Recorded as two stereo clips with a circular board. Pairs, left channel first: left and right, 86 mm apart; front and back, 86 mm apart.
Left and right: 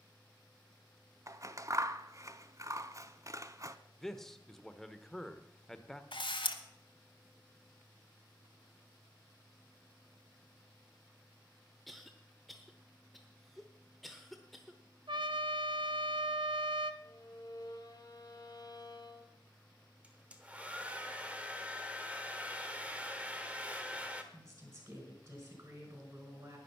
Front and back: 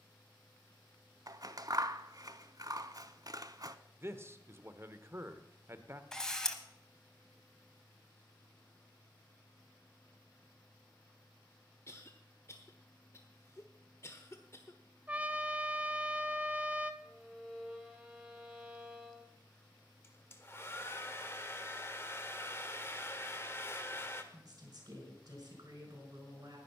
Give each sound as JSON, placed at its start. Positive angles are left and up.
{"t": 1.3, "sound": "scissors", "azimuth_deg": -140, "distance_m": 0.5}
{"t": 4.0, "sound": "a man speaking", "azimuth_deg": 175, "distance_m": 0.9}
{"t": 6.1, "sound": "a camera shutter", "azimuth_deg": 85, "distance_m": 1.1}
{"t": 11.9, "sound": "a cough", "azimuth_deg": 0, "distance_m": 0.9}
{"t": 15.1, "sound": "a trumpet", "azimuth_deg": -105, "distance_m": 0.6}
{"t": 17.0, "sound": "a violin", "azimuth_deg": 100, "distance_m": 1.6}
{"t": 20.0, "sound": "a hair dryer", "azimuth_deg": -30, "distance_m": 1.1}
{"t": 24.3, "sound": "a woman speaking", "azimuth_deg": -135, "distance_m": 5.0}